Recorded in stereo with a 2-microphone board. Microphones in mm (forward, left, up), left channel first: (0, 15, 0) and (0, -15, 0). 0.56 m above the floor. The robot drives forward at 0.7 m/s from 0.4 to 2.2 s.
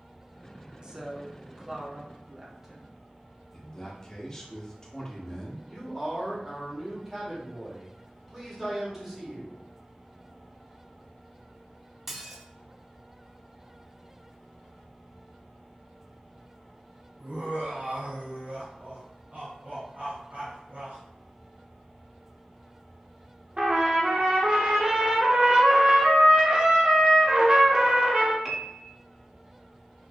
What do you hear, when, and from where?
0.8 s a woman speaking: 30° right (ahead or behind), 0.7 m; by 2.9 s 15° right (ahead or behind), 1.3 m
3.5 s a man speaking: 20° left (ahead or behind), 1.0 m
5.7 s a man speaking: 10° right (ahead or behind), 1.7 m
12.1 s dishes clattering: 10° right (ahead or behind), 0.6 m
17.2 s laughter: 55° right (ahead or behind), 1.7 m
23.6 s a trumpet: 35° right (ahead or behind), 0.8 m
28.4 s a piano: 15° right (ahead or behind), 0.9 m